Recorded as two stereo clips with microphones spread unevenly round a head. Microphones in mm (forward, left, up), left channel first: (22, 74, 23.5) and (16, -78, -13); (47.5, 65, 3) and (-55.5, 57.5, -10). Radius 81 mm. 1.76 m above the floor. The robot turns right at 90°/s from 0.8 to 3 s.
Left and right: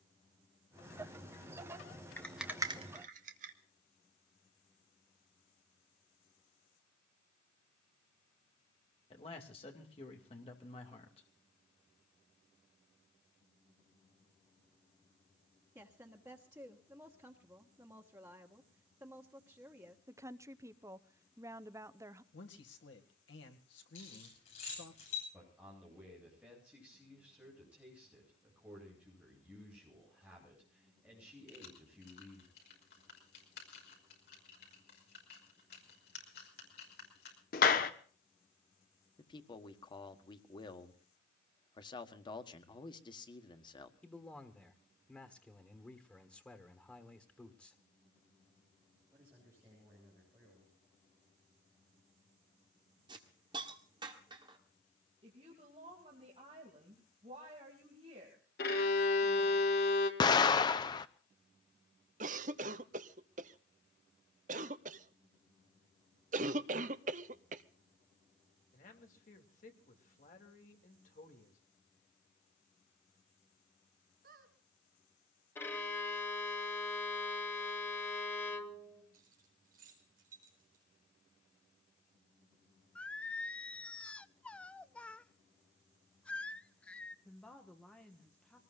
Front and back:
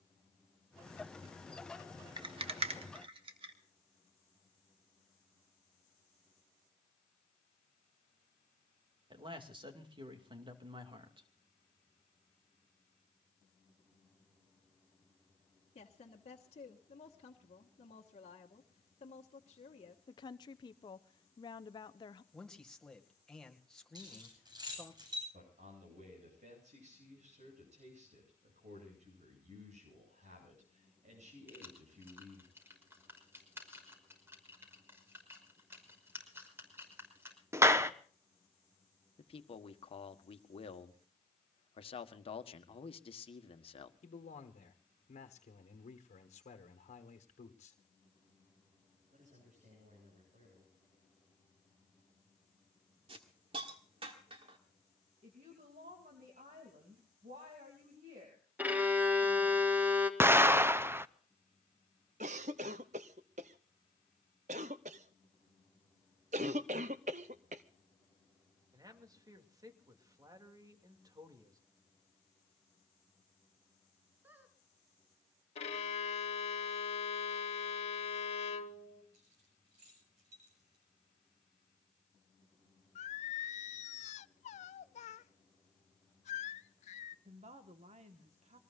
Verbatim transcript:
At last a sudden fury flamed up in my heart. Yes, and the best too. The most comfortable, the most reliable, the most luxurious. The country people round about their... Once he slipped, and, screaming, stalked... But on the way, the fancy served to taste it, according to her usual habit, and she ate a few leaves. The people we called weak-willed or self-indulgent always deceive themselves. He belonged there, masculine in reefer and sweater and high-laced boots. What is understanding what you're referring? If you belong on the island, why are you here? An atmosphere thick with flattery and toadyism. Simba the lion has captured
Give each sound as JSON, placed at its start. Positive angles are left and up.
{"t": 2.2, "sound": "a rattle", "azimuth_deg": 150, "distance_m": 1.1}
{"t": 9.1, "sound": "a man speaking", "azimuth_deg": 145, "distance_m": 2.5}
{"t": 15.8, "sound": "a woman speaking", "azimuth_deg": -15, "distance_m": 1.4}
{"t": 20.1, "sound": "a woman speaking", "azimuth_deg": -10, "distance_m": 0.7}
{"t": 22.3, "sound": "a man speaking", "azimuth_deg": 90, "distance_m": 2.0}
{"t": 23.9, "sound": "keys jangling", "azimuth_deg": 135, "distance_m": 9.5}
{"t": 25.3, "sound": "a man speaking", "azimuth_deg": -175, "distance_m": 9.5}
{"t": 31.5, "sound": "keys jangling", "azimuth_deg": 115, "distance_m": 5.5}
{"t": 37.5, "sound": "a clap", "azimuth_deg": 120, "distance_m": 1.2}
{"t": 39.2, "sound": "a man speaking", "azimuth_deg": 30, "distance_m": 1.4}
{"t": 44.0, "sound": "a man speaking", "azimuth_deg": 5, "distance_m": 1.4}
{"t": 49.1, "sound": "a man speaking", "azimuth_deg": -170, "distance_m": 9.0}
{"t": 53.1, "sound": "a hiss", "azimuth_deg": -160, "distance_m": 1.7}
{"t": 55.2, "sound": "a woman speaking", "azimuth_deg": -150, "distance_m": 3.0}
{"t": 58.6, "sound": "a violin", "azimuth_deg": 110, "distance_m": 1.7}
{"t": 60.2, "sound": "an explosion", "azimuth_deg": 115, "distance_m": 0.6}
{"t": 62.2, "sound": "a cough", "azimuth_deg": -140, "distance_m": 0.7}
{"t": 68.7, "sound": "a man speaking", "azimuth_deg": 130, "distance_m": 2.5}
{"t": 74.2, "sound": "a squeak", "azimuth_deg": -100, "distance_m": 2.0}
{"t": 75.5, "sound": "a violin", "azimuth_deg": 15, "distance_m": 1.6}
{"t": 79.1, "sound": "keys jangling", "azimuth_deg": -135, "distance_m": 4.5}
{"t": 83.0, "sound": "singing", "azimuth_deg": 5, "distance_m": 0.5}
{"t": 87.2, "sound": "a woman speaking", "azimuth_deg": 170, "distance_m": 1.4}